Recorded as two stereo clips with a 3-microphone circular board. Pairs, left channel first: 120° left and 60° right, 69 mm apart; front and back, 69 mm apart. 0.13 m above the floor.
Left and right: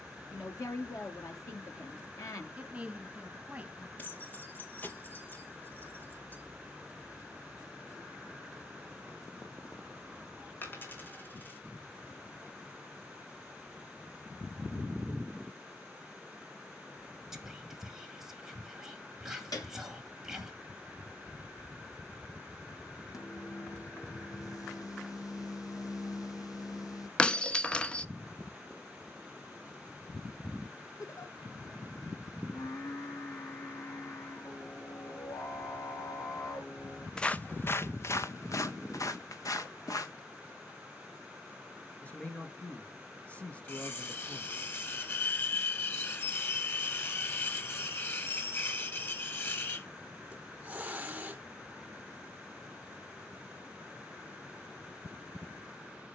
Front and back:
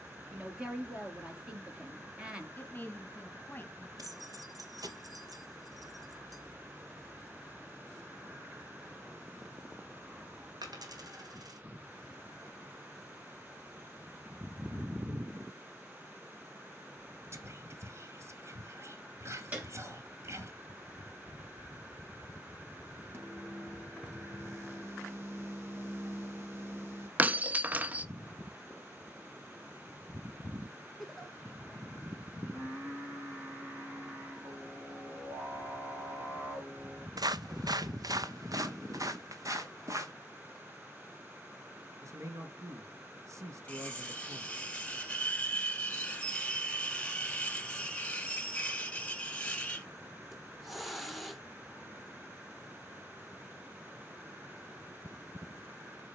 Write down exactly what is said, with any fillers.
You know very well what I think of him, and it made him feel quite comfortable. May not be, cease to us in the phone.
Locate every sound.
0.3 s a woman speaking: 110° left, 2.5 m
2.6 s a woman speaking: 10° right, 1.2 m
4.0 s keys jangling: straight behind, 1.9 m
10.6 s a dropped coin: straight behind, 2.5 m
17.3 s whispering: 140° right, 2.5 m
19.5 s a piano: 115° left, 4 m
23.1 s a microwave: 130° left, 4.5 m
27.2 s breaking glass: 170° left, 0.7 m
31.0 s a giggle: 85° left, 1.8 m
32.4 s singing: 130° left, 5.5 m
37.2 s footsteps: 160° right, 0.5 m; by 40.1 s 145° left, 2.5 m
42.0 s a man speaking: straight behind, 2.5 m
43.7 s cutlery clinking: 70° left, 2 m
50.3 s a hiss: 90° right, 1.3 m